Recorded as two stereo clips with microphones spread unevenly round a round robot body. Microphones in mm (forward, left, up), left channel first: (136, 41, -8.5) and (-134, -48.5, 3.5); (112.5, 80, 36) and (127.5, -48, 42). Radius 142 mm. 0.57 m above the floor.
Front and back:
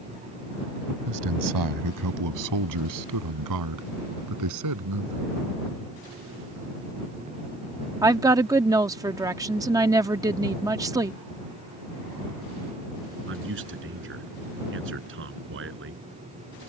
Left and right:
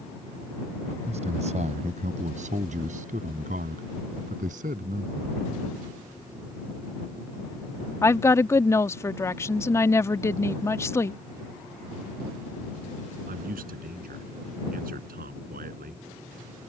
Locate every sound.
1.1 s a man speaking: 140° right; by 5.4 s 135° right
8.0 s a woman speaking: 130° left
13.3 s a man speaking: 110° right